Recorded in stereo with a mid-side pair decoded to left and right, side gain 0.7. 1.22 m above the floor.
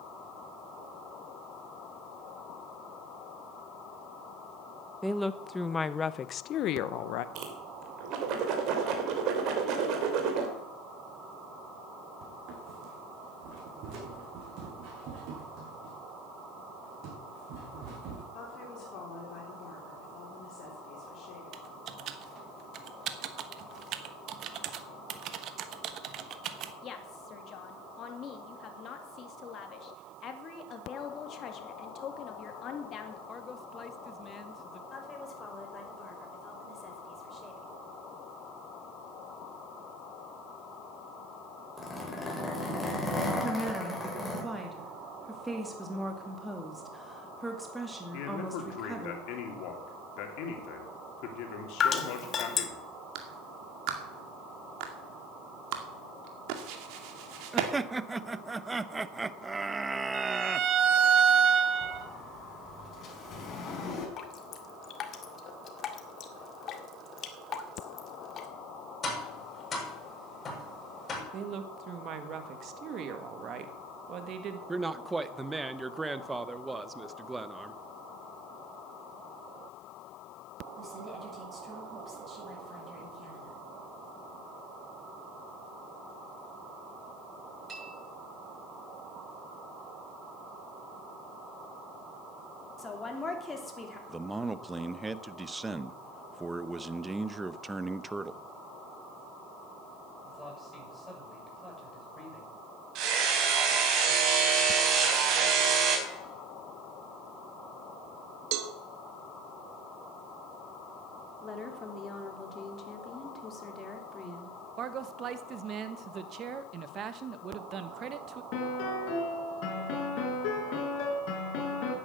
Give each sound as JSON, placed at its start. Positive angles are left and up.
{"t": 5.0, "sound": "a woman speaking", "azimuth_deg": -5, "distance_m": 1.2}
{"t": 7.3, "sound": "a whoosh", "azimuth_deg": -60, "distance_m": 3.0}
{"t": 12.2, "sound": "footsteps", "azimuth_deg": -60, "distance_m": 4.0}
{"t": 18.3, "sound": "a woman speaking", "azimuth_deg": 55, "distance_m": 4.0}
{"t": 21.5, "sound": "typing on a keyboard", "azimuth_deg": -50, "distance_m": 1.2}
{"t": 26.8, "sound": "a woman speaking", "azimuth_deg": 45, "distance_m": 2.5}
{"t": 33.3, "sound": "a man speaking", "azimuth_deg": 30, "distance_m": 1.5}
{"t": 34.9, "sound": "a woman speaking", "azimuth_deg": 20, "distance_m": 4.5}
{"t": 41.8, "sound": "a zipper", "azimuth_deg": 10, "distance_m": 4.5}
{"t": 43.4, "sound": "a woman speaking", "azimuth_deg": -10, "distance_m": 2.5}
{"t": 48.1, "sound": "a man speaking", "azimuth_deg": 65, "distance_m": 3.0}
{"t": 51.8, "sound": "dripping", "azimuth_deg": 35, "distance_m": 1.5}
{"t": 53.1, "sound": "a clap", "azimuth_deg": -65, "distance_m": 2.0}
{"t": 57.5, "sound": "laughter", "azimuth_deg": -20, "distance_m": 0.8}
{"t": 60.1, "sound": "a violin", "azimuth_deg": -55, "distance_m": 1.6}
{"t": 61.8, "sound": "a sliding door", "azimuth_deg": 40, "distance_m": 4.0}
{"t": 64.2, "sound": "dripping", "azimuth_deg": 40, "distance_m": 1.9}
{"t": 69.0, "sound": "tapping", "azimuth_deg": 25, "distance_m": 7.0}
{"t": 71.3, "sound": "a woman speaking", "azimuth_deg": -50, "distance_m": 1.6}
{"t": 74.7, "sound": "a man speaking", "azimuth_deg": -15, "distance_m": 0.9}
{"t": 80.8, "sound": "a woman speaking", "azimuth_deg": -30, "distance_m": 7.0}
{"t": 87.7, "sound": "a bell", "azimuth_deg": -30, "distance_m": 8.0}
{"t": 92.8, "sound": "a woman speaking", "azimuth_deg": 15, "distance_m": 3.5}
{"t": 94.1, "sound": "a man speaking", "azimuth_deg": -15, "distance_m": 0.8}
{"t": 100.2, "sound": "a man speaking", "azimuth_deg": 5, "distance_m": 7.0}
{"t": 103.0, "sound": "hammering", "azimuth_deg": -55, "distance_m": 3.5}
{"t": 108.5, "sound": "a cowbell", "azimuth_deg": -65, "distance_m": 1.2}
{"t": 111.4, "sound": "a woman speaking", "azimuth_deg": 25, "distance_m": 3.0}
{"t": 114.8, "sound": "a man speaking", "azimuth_deg": -45, "distance_m": 1.4}
{"t": 118.5, "sound": "a piano", "azimuth_deg": 65, "distance_m": 3.5}